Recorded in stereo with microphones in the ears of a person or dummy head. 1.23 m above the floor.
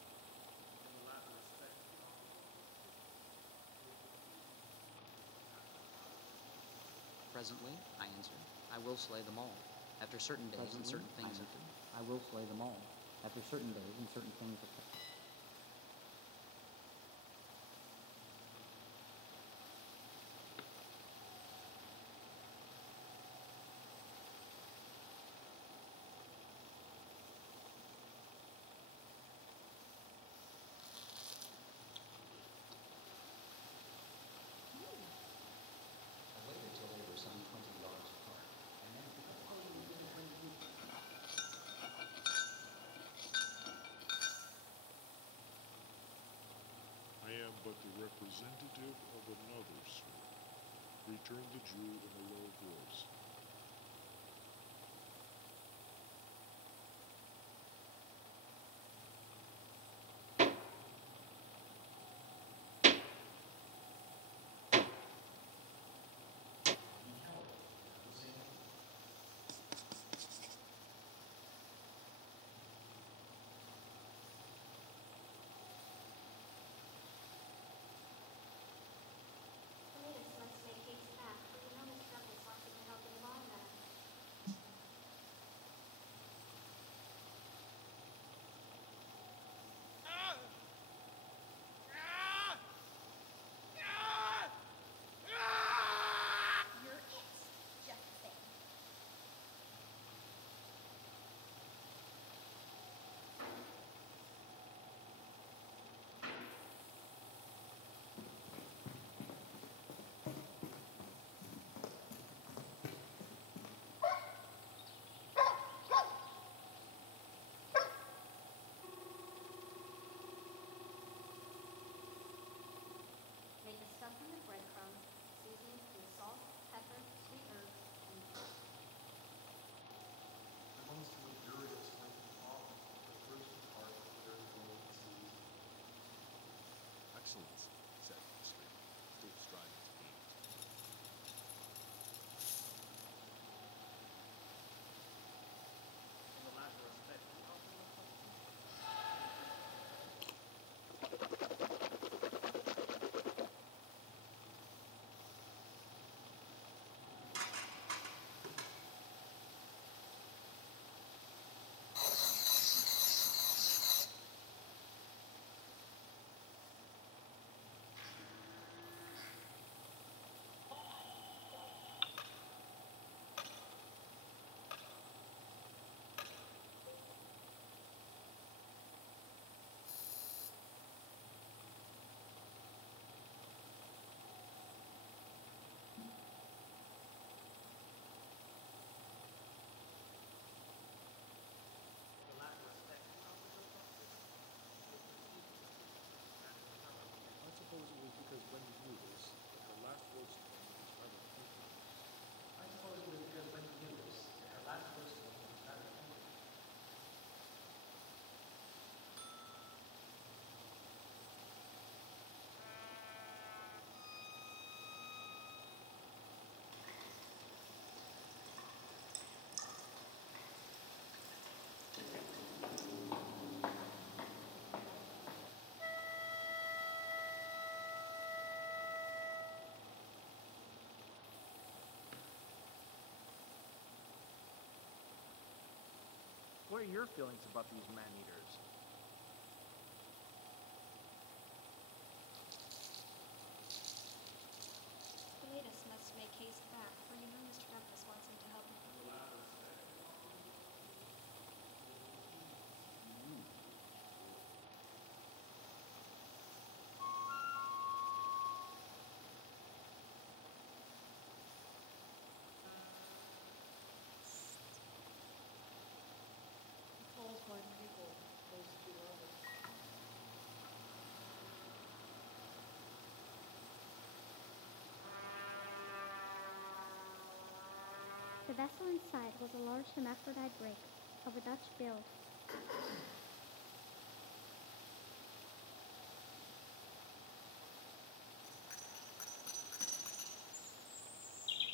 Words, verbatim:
Presently, I answered, I will slay them all. After certain days Presently, and certain things I, answered, I will slay them all. After certain days and certain things occur. I am but the representative of another sword, returned the Jew in a low voice. Stuffing with breadcrumbs, seasoning with salt, pepper, sweet herbs, and salt. The ones who endure it like the fall, the first part of their golden seeds. Excellence, said the street, still striving to gain. In the latter respect, it was because Wendy knew this, that her last words to him was rather painful. I suppose it was because Wendy knew this, that her last words to him was rather painful. What are your feelings about these man-eaters? Philetus must make haste back, for you know Mister Douglas wants him to help him. My people, those two others. The vessel inside was a large hermaphrodite brig of a Dutch build.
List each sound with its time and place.
0.8 s a man speaking: 60° right (ahead or behind), 3 m; by 8.2 s 5° left (ahead or behind), 7 m
7.3 s a man speaking: 20° left (ahead or behind), 0.8 m
10.6 s a man speaking: 25° right (ahead or behind), 0.8 m
14.9 s a bell: 65° left (ahead or behind), 5.5 m
20.6 s a drawer: 35° left (ahead or behind), 1.2 m
30.8 s chewing: 10° right (ahead or behind), 1.4 m
36.3 s a man speaking: 35° right (ahead or behind), 6 m
39.2 s a man speaking: 75° right (ahead or behind), 2.0 m
40.6 s cutlery clinking: 30° left (ahead or behind), 0.8 m
47.2 s a man speaking: 40° left (ahead or behind), 0.6 m
60.4 s hammering: 45° right (ahead or behind), 0.5 m
66.9 s a man speaking: 65° right (ahead or behind), 9 m
69.5 s writing: 40° right (ahead or behind), 0.7 m
79.9 s a woman speaking: centre (ahead or behind), 5.5 m
84.5 s a snare drum: 75° right (ahead or behind), 0.6 m
90.0 s a scream: 10° right (ahead or behind), 1.4 m
96.7 s a woman speaking: 10° right (ahead or behind), 2.5 m
103.4 s hammering: 85° right, 5.5 m
108.2 s running footsteps: 30° left (ahead or behind), 4.5 m; by 113.9 s 75° left (ahead or behind), 5.5 m
114.0 s a dog barking: 30° left (ahead or behind), 1.5 m
118.8 s a ringtone: 5° left (ahead or behind), 2 m
123.6 s a woman speaking: 5° right (ahead or behind), 3 m
128.3 s a gunshot: 25° right (ahead or behind), 2 m
130.8 s a man speaking: 45° left (ahead or behind), 5.5 m
137.1 s a man speaking: 10° right (ahead or behind), 0.6 m
140.4 s a dropped coin: 45° left (ahead or behind), 0.8 m
146.3 s a man speaking: 75° left (ahead or behind), 2.0 m
148.7 s a shout: 80° left, 6 m
150.2 s a whoosh: 50° left (ahead or behind), 0.5 m
157.0 s dishes clattering: 65° right (ahead or behind), 2 m
161.9 s writing: 85° left, 0.9 m
167.9 s a blender: 25° right (ahead or behind), 8 m
170.7 s a baby crying: 5° right (ahead or behind), 1.0 m
172.2 s a clunk: 75° left (ahead or behind), 6.5 m
176.9 s a cowbell: 75° left (ahead or behind), 4 m
179.8 s a hiss: 20° left (ahead or behind), 4 m
186.0 s a snare drum: 45° left (ahead or behind), 2.5 m
192.2 s a man speaking: 85° left, 4.5 m
197.4 s a man speaking: 45° right (ahead or behind), 0.8 m
202.6 s a man speaking: 10° left (ahead or behind), 9 m
209.2 s a buzzer: 5° right (ahead or behind), 0.9 m
212.5 s a trumpet: 55° left (ahead or behind), 1.6 m
213.9 s a violin: 60° left (ahead or behind), 2.5 m
216.7 s a running tap: 80° right, 5 m
222.0 s footsteps: 15° left (ahead or behind), 1.6 m; by 225.5 s 20° left (ahead or behind), 4 m
225.8 s a flute: 20° right (ahead or behind), 1.3 m
232.1 s a drawer: 45° right (ahead or behind), 2.5 m
236.7 s a man speaking: 75° left (ahead or behind), 0.7 m
242.3 s crumpling: 30° right (ahead or behind), 9.5 m
245.4 s a woman speaking: 35° left (ahead or behind), 3 m
248.8 s a man speaking: 35° right (ahead or behind), 8.5 m
253.0 s a man speaking: 85° left, 2.5 m
257.0 s a flute: 65° left (ahead or behind), 1.9 m
262.6 s a guitar: 70° right (ahead or behind), 2 m
264.2 s whispering: 80° right, 1.0 m
267.0 s a woman speaking: 5° right (ahead or behind), 3.5 m
269.4 s a microwave: 20° left (ahead or behind), 1.9 m
275.0 s a trumpet: 55° right (ahead or behind), 5.5 m
278.5 s a woman speaking: 55° left (ahead or behind), 0.6 m
282.5 s throat clearing: 70° left (ahead or behind), 4 m
288.4 s a bicycle bell: 20° left (ahead or behind), 8.5 m
290.5 s a bird: 30° left (ahead or behind), 0.9 m